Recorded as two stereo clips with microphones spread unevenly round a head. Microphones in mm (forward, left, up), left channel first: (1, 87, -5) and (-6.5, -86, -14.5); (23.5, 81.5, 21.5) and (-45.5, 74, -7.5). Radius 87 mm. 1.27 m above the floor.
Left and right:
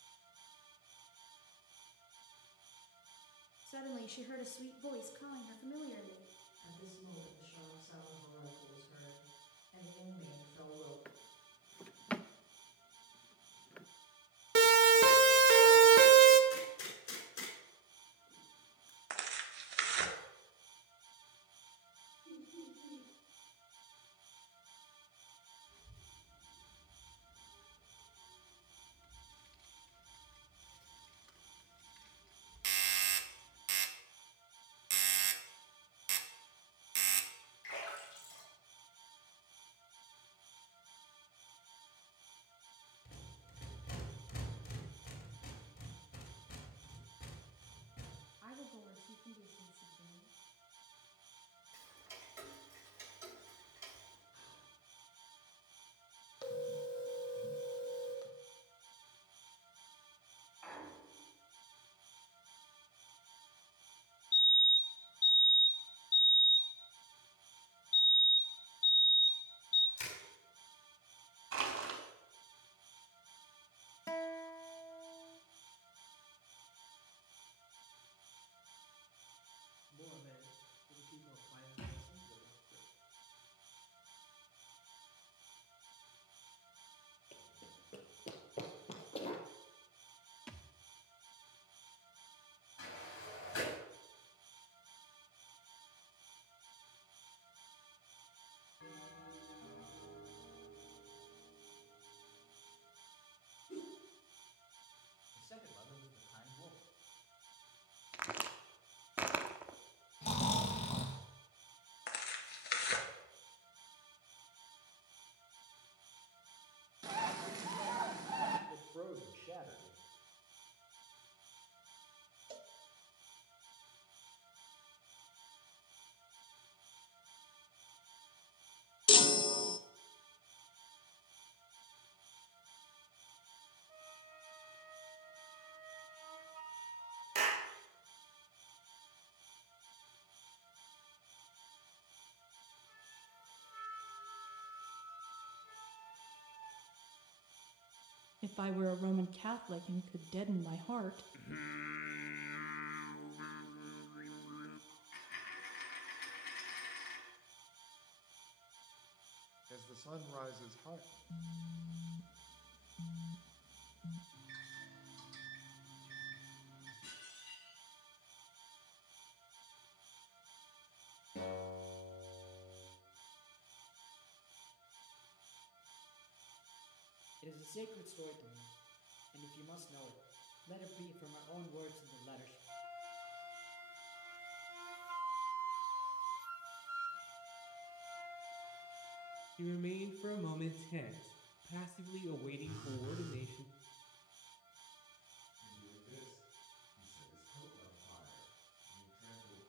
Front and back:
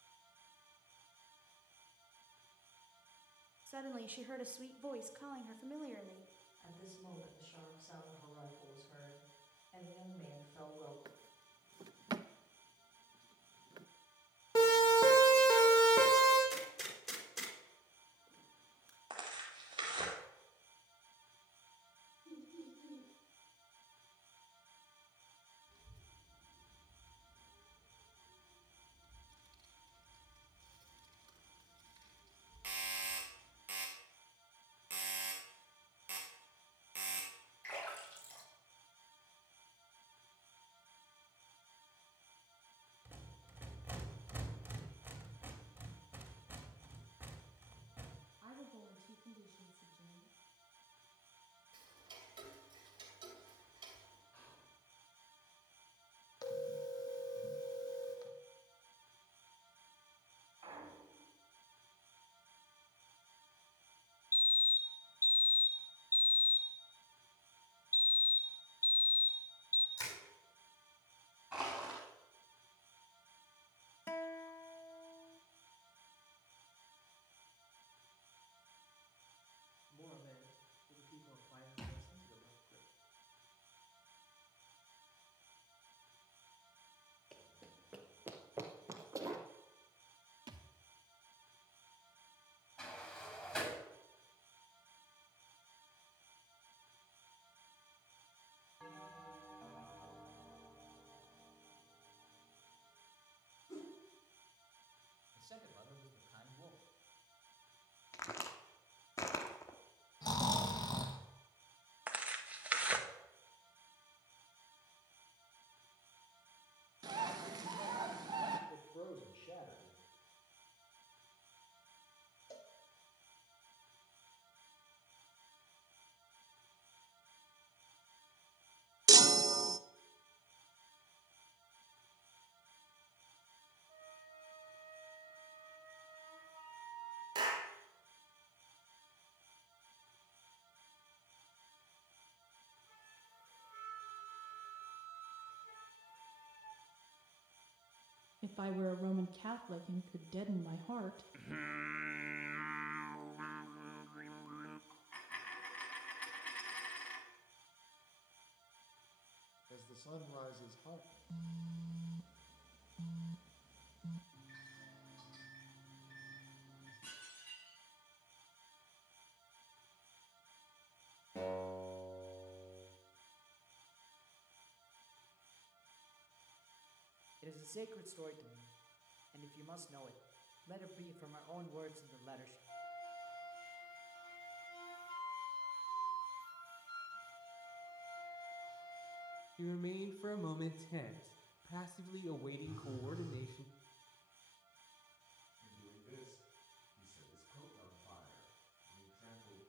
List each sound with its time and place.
3.7 s a woman speaking: 130° left, 2 m; by 6.3 s 100° left, 3 m
6.6 s a woman speaking: 70° left, 10 m
11.1 s a drawer: 165° left, 0.5 m
14.6 s a siren: 65° right, 2.5 m; by 16.4 s 95° right, 2 m
16.5 s a gunshot: 90° left, 5 m
19.1 s tearing paper: 120° right, 1.9 m
22.2 s laughter: 30° left, 5 m
25.7 s a child speaking: straight behind, 2.5 m
32.6 s a doorbell: 110° right, 1.4 m
37.6 s a splash: 70° left, 7 m
43.0 s a rattle: 125° left, 3 m
48.4 s a woman speaking: 170° right, 2.5 m
51.7 s ticking: 170° right, 2.5 m
54.3 s whispering: 65° left, 6 m
56.4 s a phone ringing: 25° left, 2 m
60.6 s a clunk: 175° left, 2 m
64.3 s a fire alarm: 60° left, 1.4 m
70.0 s crushing: 40° left, 6 m
71.5 s crushing: 85° right, 5.5 m
74.1 s a guitar: 20° left, 0.6 m
79.9 s a man speaking: 45° left, 3.5 m
81.8 s a thud: 90° left, 6.5 m
87.3 s running footsteps: 65° left, 1.8 m; by 89.5 s 140° left, 3 m
90.5 s a thud: 170° left, 1.2 m
92.8 s a sliding door: 80° left, 8.5 m
98.8 s a bell: 85° left, 2.5 m
103.7 s a whoosh: 40° left, 5.5 m
105.3 s a man speaking: 160° left, 3 m
108.1 s a crack: 10° right, 1.2 m
110.2 s snoring: 30° left, 1.6 m
112.1 s tearing paper: 120° left, 1.9 m
117.0 s a bird: 160° right, 1.5 m
118.7 s a man speaking: 20° right, 2.5 m
122.5 s a cowbell: 30° right, 1.0 m
129.1 s a chime: 150° left, 0.7 m
133.9 s a flute: 145° right, 3.5 m
137.3 s a clap: 145° right, 2.5 m
142.9 s a flute: 50° left, 7.5 m
148.4 s a woman speaking: 155° right, 0.7 m
151.3 s singing: 95° left, 0.8 m
154.9 s a dropped coin: 65° left, 3 m
159.7 s a man speaking: 10° right, 1.3 m
161.1 s a phone buzzing: 95° left, 0.7 m
164.3 s a microwave: 85° right, 3.5 m
167.0 s dishes clattering: 65° left, 8 m
171.3 s a guitar: 55° left, 6.5 m
177.4 s a man speaking: 140° left, 2 m
182.7 s a flute: 15° right, 1.8 m
189.6 s a man speaking: 35° left, 1.3 m
192.7 s a phone buzzing: 95° right, 1.7 m
195.6 s a man speaking: 50° left, 8 m